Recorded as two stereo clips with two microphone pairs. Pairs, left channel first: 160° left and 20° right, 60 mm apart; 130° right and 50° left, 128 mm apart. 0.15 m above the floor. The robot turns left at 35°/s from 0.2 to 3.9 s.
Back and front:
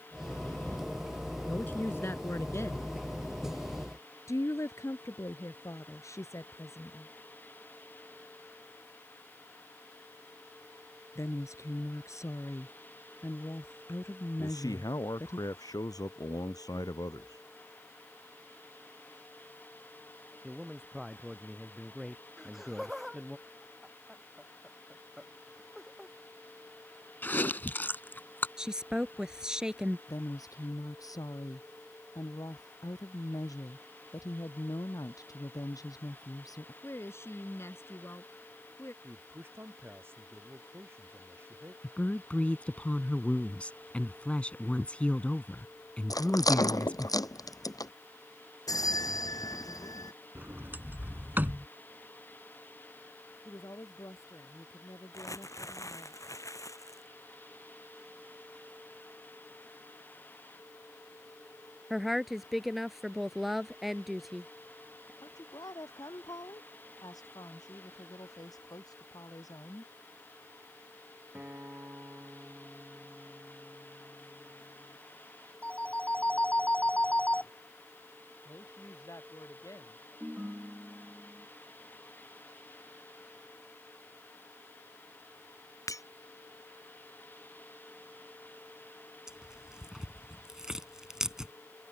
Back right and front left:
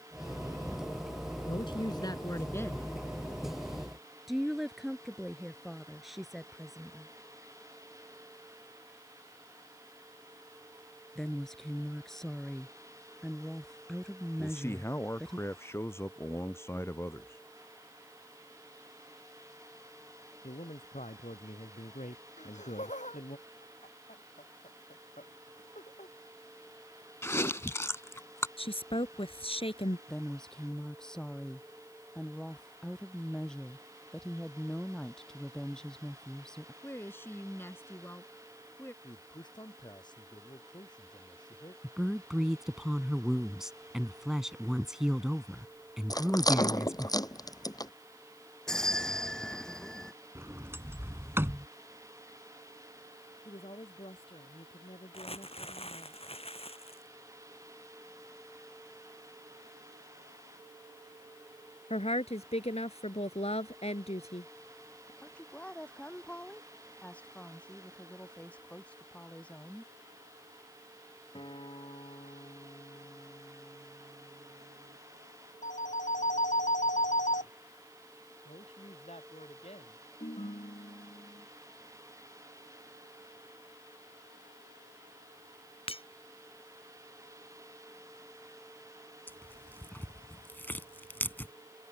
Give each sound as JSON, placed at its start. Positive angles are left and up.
{"t": 1.5, "sound": "a woman speaking", "azimuth_deg": -150}
{"t": 4.3, "sound": "a woman speaking", "azimuth_deg": 140}
{"t": 11.2, "sound": "a woman speaking", "azimuth_deg": 145}
{"t": 14.4, "sound": "a man speaking", "azimuth_deg": 160}
{"t": 20.4, "sound": "a man speaking", "azimuth_deg": -110}
{"t": 22.4, "sound": "laughter", "azimuth_deg": -110}
{"t": 27.2, "sound": "chewing", "azimuth_deg": 180}
{"t": 28.6, "sound": "a woman speaking", "azimuth_deg": -100}
{"t": 30.1, "sound": "a woman speaking", "azimuth_deg": 145}
{"t": 36.8, "sound": "a woman speaking", "azimuth_deg": 165}
{"t": 39.0, "sound": "a man speaking", "azimuth_deg": -75}
{"t": 41.8, "sound": "a woman speaking", "azimuth_deg": 130}
{"t": 46.1, "sound": "a rattle", "azimuth_deg": 170}
{"t": 48.7, "sound": "a bell", "azimuth_deg": 145}
{"t": 50.4, "sound": "a sliding door", "azimuth_deg": -5}
{"t": 53.5, "sound": "a woman speaking", "azimuth_deg": -175}
{"t": 55.1, "sound": "crumpling", "azimuth_deg": -170}
{"t": 61.9, "sound": "a woman speaking", "azimuth_deg": -110}
{"t": 65.2, "sound": "a woman speaking", "azimuth_deg": 150}
{"t": 71.3, "sound": "a guitar", "azimuth_deg": -85}
{"t": 75.6, "sound": "a phone ringing", "azimuth_deg": -135}
{"t": 78.5, "sound": "a woman speaking", "azimuth_deg": -165}
{"t": 80.2, "sound": "a ringtone", "azimuth_deg": -95}
{"t": 85.9, "sound": "breaking glass", "azimuth_deg": -175}
{"t": 89.3, "sound": "tearing paper", "azimuth_deg": -85}